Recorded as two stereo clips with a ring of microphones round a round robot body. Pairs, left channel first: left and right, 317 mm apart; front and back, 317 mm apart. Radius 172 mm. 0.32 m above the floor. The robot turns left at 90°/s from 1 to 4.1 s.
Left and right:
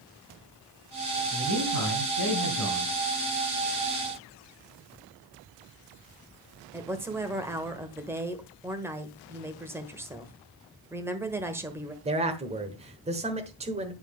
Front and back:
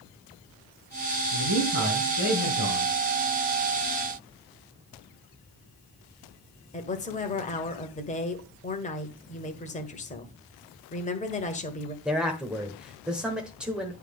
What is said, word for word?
In the meantime, day had dawned. At whatsoever hour of the day or night you may present yourself. Remember that I shall be... Re- Thereafterward, the summit to and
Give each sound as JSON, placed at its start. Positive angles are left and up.
{"t": 1.3, "sound": "a man speaking", "azimuth_deg": 165, "distance_m": 3.5}
{"t": 6.7, "sound": "a woman speaking", "azimuth_deg": -20, "distance_m": 1.3}
{"t": 12.1, "sound": "a man speaking", "azimuth_deg": -100, "distance_m": 1.1}